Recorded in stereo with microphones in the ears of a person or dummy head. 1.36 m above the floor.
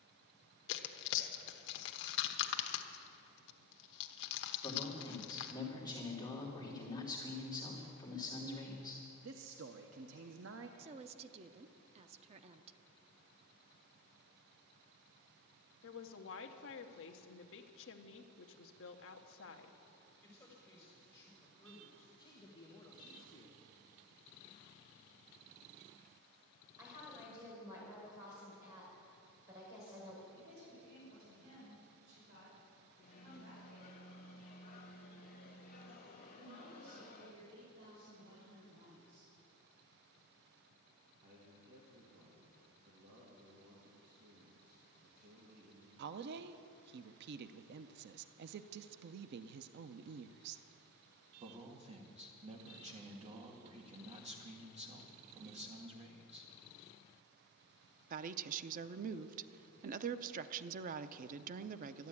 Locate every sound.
0.7 s tearing paper: 65° left (ahead or behind), 0.9 m
4.6 s a man speaking: 20° left (ahead or behind), 3 m
9.2 s a man speaking: 65° right (ahead or behind), 0.8 m
10.8 s a woman speaking: 35° right (ahead or behind), 0.5 m
15.8 s a woman speaking: 65° left (ahead or behind), 1.0 m
20.2 s a man speaking: 10° left (ahead or behind), 4.5 m
22.2 s a man speaking: 25° left (ahead or behind), 1.7 m
26.8 s a woman speaking: 20° right (ahead or behind), 5.5 m
30.3 s a woman speaking: 70° right (ahead or behind), 6 m
33.0 s a microwave: 45° left (ahead or behind), 1.2 m
36.3 s a woman speaking: 50° right (ahead or behind), 4.5 m
41.2 s a man speaking: 50° right (ahead or behind), 2.5 m
46.0 s a woman speaking: 60° right (ahead or behind), 0.5 m
51.4 s a man speaking: 35° right (ahead or behind), 1.8 m
58.1 s a woman speaking: 50° right (ahead or behind), 0.6 m